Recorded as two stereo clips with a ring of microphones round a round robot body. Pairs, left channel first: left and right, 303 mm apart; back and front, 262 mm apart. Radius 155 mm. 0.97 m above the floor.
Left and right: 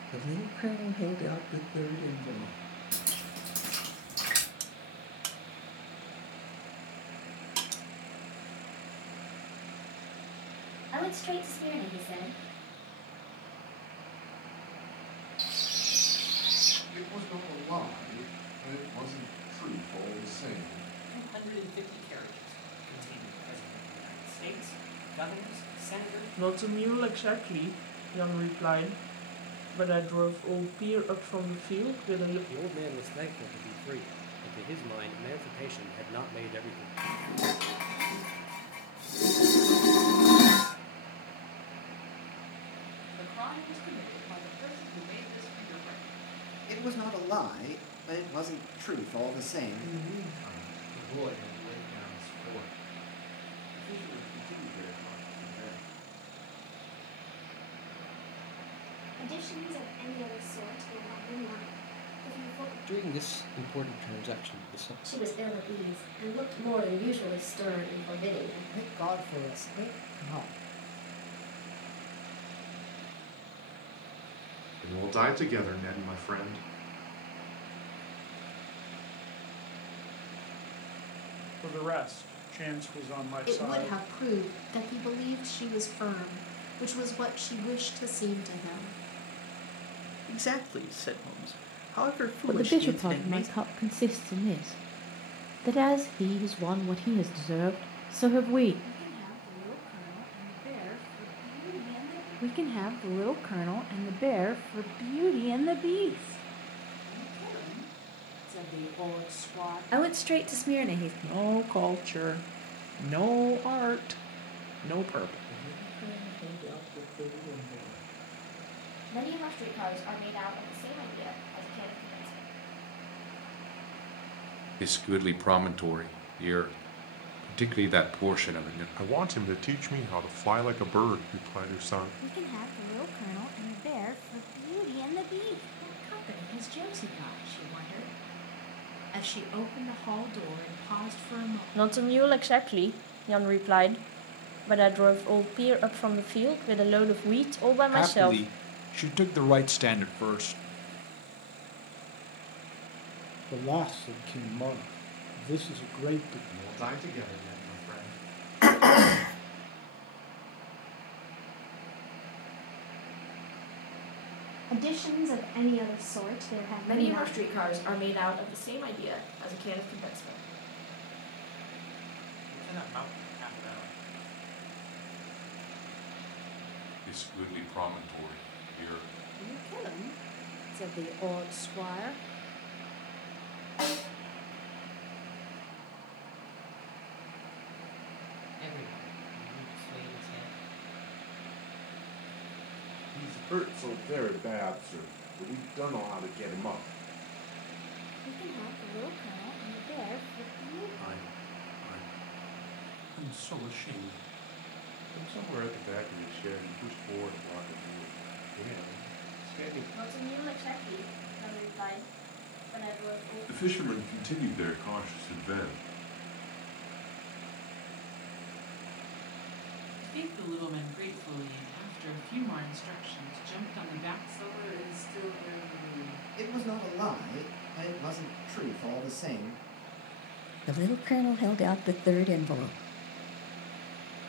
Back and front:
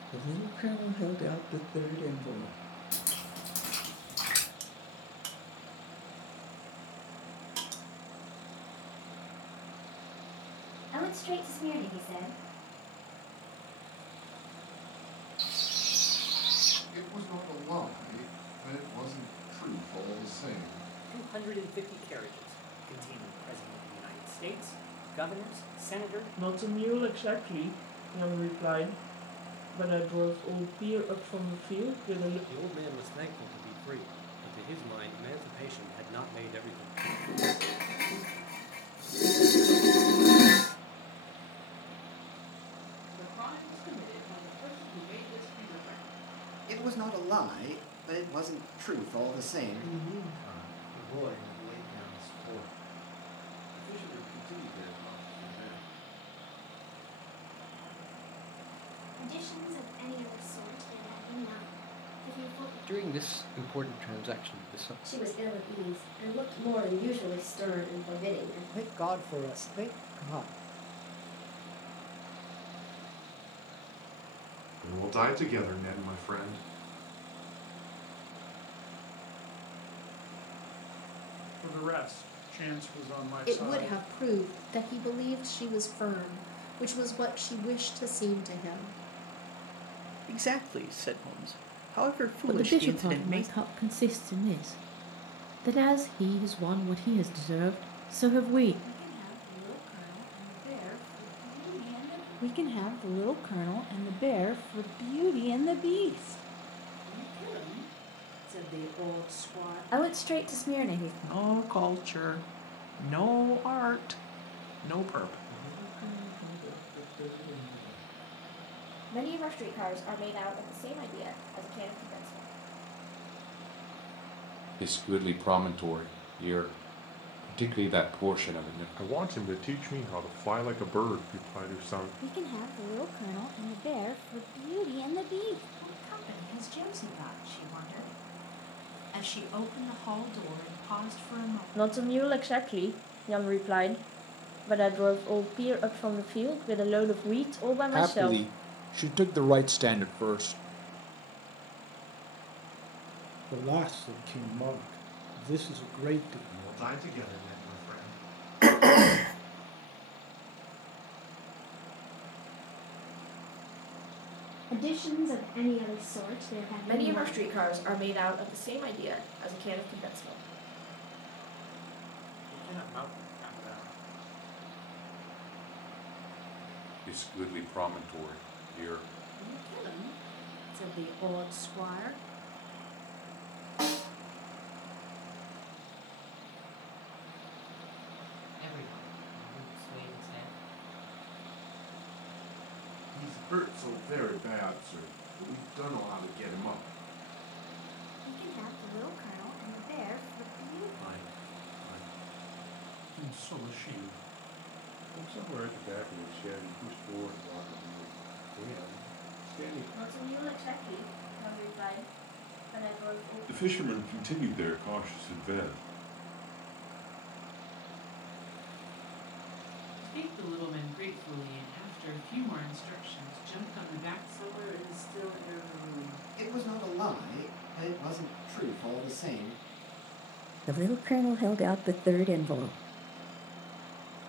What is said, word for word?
The little crane hold out the third envelope. I went straight to Smyrna, he said. It was not a lie, but it wasn't truth all the same. two hundred fifty carriages containing the President of the United States, governors, senators. Not a mule exactly, Jan replied, but I drove old Pier up from the field with a... The old man was thankful to be free, but to his mind, emancipation had not made everything. It was not a lie, but it wasn't truth all the same. In the meantime, the boy had laid down his fork. The fishermen continued their talk to the journey. Additions of any other sort here had been none. During this important transaction, the son... She was ill at ease, and looked more than usually stern and forbidding. Thank God for us, thank God. And we'll die together, Ned, my friend. For the rest, chance was on my it side. It would have proved that he believed she was firm, which was what she wished to seem to him. Exactly, said Holmes. However foolish the incident part of my cup consists in this, that as he has won what he has deserved, so have we. We can have the little colonel and the bear for Beauty and the Beast. You kill him, said the old squat. I went straight to Smyrna. He no culture, no art, no perp. Many of our streetcars are made out of the same idea as a can of condensed milk. This goodly promontory here, particularly that portion of it. I want him to teach me how to fly like a bird, replied her son. We can have the little colonel and the bear for Beauty and the Beast. What company has Josie got, she wondered, as she opened the hall door and paused for a moment. Not a mule exactly, Jan replied, but I drove old Pier up from the field with a load of wheat all by myself. Happily, she took the right stand at first. Alas, said King Mark, this is a great thing. We'll die together, Ned, my friend. Additions of any other sort there had Many of our streetcars are made out of the same idea as a can of condensed milk. Lieutenant Mountain, half an hour. This goodly promontory here. You kill him, said the old squire. He's hurt so very bad, sir, but we don't know how to get him up. We can have the little colonel and the bear for you. I, I, I'm so ashamed. I'm somewhere at the back of the shed and pushed forward a lot of people. And standing. Well, to me, looks happy, I replied. But I wrote. The fishermen continued their cautious advance. Speak the little man gratefully. After a few more instructions, jumped on the back. Summer is still early. It was not a lie, but it wasn't truth all the same. The little colonel held out the third envelope.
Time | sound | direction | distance
0.1 | a woman speaking | 125° right | 1.0 m
2.9 | dripping | 155° right | 4.5 m
4.6 | a crack | 50° right | 0.6 m
10.9 | a woman speaking | 110° right | 5 m
15.4 | a bird | 30° right | 0.8 m
16.9 | a man speaking | 150° right | 5 m
21.1 | a man speaking | 100° left | 2.5 m
26.4 | a woman speaking | 65° right | 1.0 m
32.5 | a man speaking | 35° right | 0.8 m
37.0 | dishes clattering | 125° left | 0.7 m
43.2 | a woman speaking | 105° right | 2 m
46.7 | a man speaking | 40° left | 1.6 m
49.8 | a man speaking | 135° right | 5.5 m
53.8 | a man speaking | 130° right | 1.8 m
59.2 | a woman speaking | 160° right | 4.5 m
62.9 | a man speaking | 75° left | 0.7 m
65.0 | a woman speaking | 120° right | 3 m
68.7 | a man speaking | 95° left | 1.1 m
74.8 | a man speaking | 40° right | 1.8 m
81.6 | a man speaking | straight behind | 1.5 m
83.5 | a woman speaking | 125° left | 1.4 m
90.3 | a man speaking | 50° left | 0.9 m
92.5 | a woman speaking | 5° right | 0.5 m
98.8 | a woman speaking | 140° right | 1.7 m
102.4 | a woman speaking | 170° right | 0.6 m
107.1 | a woman speaking | 55° left | 2 m
109.9 | a woman speaking | 115° right | 0.8 m
111.2 | a woman speaking | 150° right | 0.7 m
115.5 | a woman speaking | 170° right | 3 m
119.1 | a woman speaking | 110° left | 1.6 m
124.8 | a man speaking | 65° right | 0.8 m
129.0 | a man speaking | 95° right | 0.7 m
132.2 | a woman speaking | 110° left | 0.6 m
135.8 | a woman speaking | 145° right | 1.2 m
141.8 | a woman speaking | 90° right | 0.7 m
147.9 | a man speaking | 75° left | 0.6 m
153.5 | a man speaking | 25° left | 0.9 m
156.5 | a man speaking | 145° right | 3 m
158.6 | throat clearing | 60° left | 1.5 m
164.7 | a woman speaking | 105° right | 1.2 m
166.8 | a woman speaking | 40° left | 2.5 m
172.5 | a man speaking | 100° right | 1.9 m
177.1 | a man speaking | 100° left | 2 m
179.4 | a woman speaking | straight ahead | 1.1 m
183.8 | a snare drum | 75° left | 2.5 m
188.6 | a man speaking | 160° right | 5.5 m
193.1 | a man speaking | 10° right | 1.5 m
198.2 | a woman speaking | 165° left | 1.4 m
201.0 | a man speaking | 50° right | 1.3 m
205.2 | a man speaking | 75° right | 1.0 m
209.9 | a woman speaking | 130° right | 3.5 m
213.5 | a man speaking | 55° left | 2 m
220.0 | a woman speaking | 130° right | 2.5 m
224.3 | a woman speaking | 135° right | 5 m
226.4 | a man speaking | 140° right | 4.5 m
230.7 | a woman speaking | 85° left | 0.6 m